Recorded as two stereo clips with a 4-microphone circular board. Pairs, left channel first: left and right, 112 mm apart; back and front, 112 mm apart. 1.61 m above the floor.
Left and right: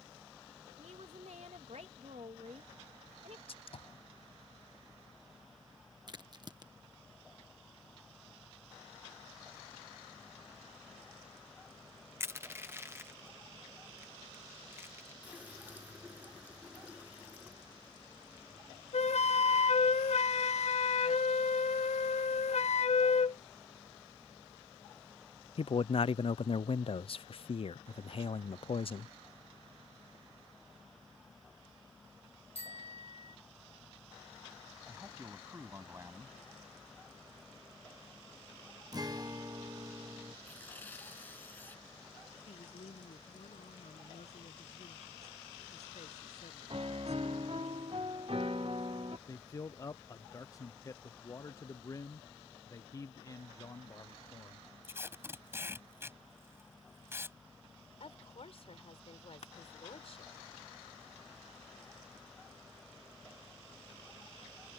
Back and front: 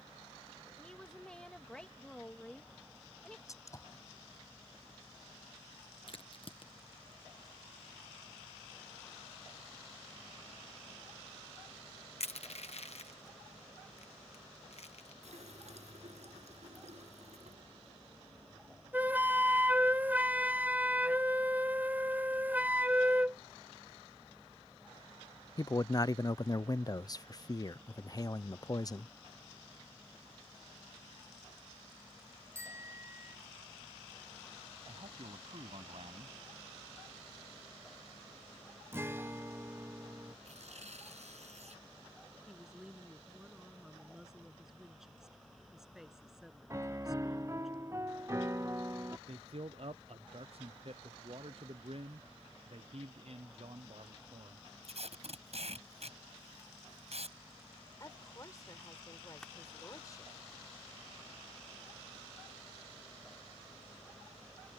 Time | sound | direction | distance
0.8 | a woman speaking | 100° right | ?
3.5 | a gunshot | 120° left | ?
6.1 | a crack | 140° right | ?
12.2 | crushing | 160° right | ?
15.2 | a running tap | 15° right | ?
18.9 | a flute | 75° left | ?
25.6 | a man speaking | 125° left | ?
32.5 | a bicycle bell | 65° left | ?
34.9 | a man speaking | 25° right | ?
38.9 | a guitar | 60° right | ?
40.5 | tearing paper | 15° left | ?
42.5 | a woman speaking | 85° left | ?
46.7 | a piano | 60° right | ?
49.3 | a man speaking | 30° left | ?
54.8 | tape being pulled | 20° right | ?
58.0 | a woman speaking | 120° left | ?
59.4 | crushing | 95° left | ?